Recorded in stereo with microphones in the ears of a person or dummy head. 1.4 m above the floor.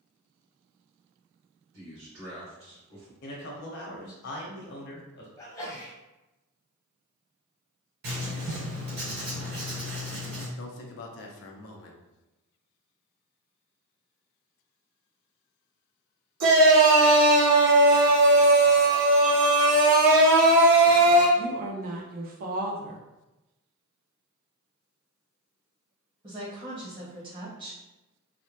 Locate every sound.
1.7 s a man speaking: 70° right (ahead or behind), 1.5 m
3.2 s a man speaking: 60° left (ahead or behind), 0.8 m
5.4 s a sneeze: 20° left (ahead or behind), 1.1 m
8.0 s writing: 45° right (ahead or behind), 1.7 m
10.6 s a man speaking: 70° left (ahead or behind), 0.5 m
16.4 s a shout: 65° right (ahead or behind), 1.2 m
21.4 s a woman speaking: 45° right (ahead or behind), 0.6 m
26.2 s a woman speaking: 25° right (ahead or behind), 1.0 m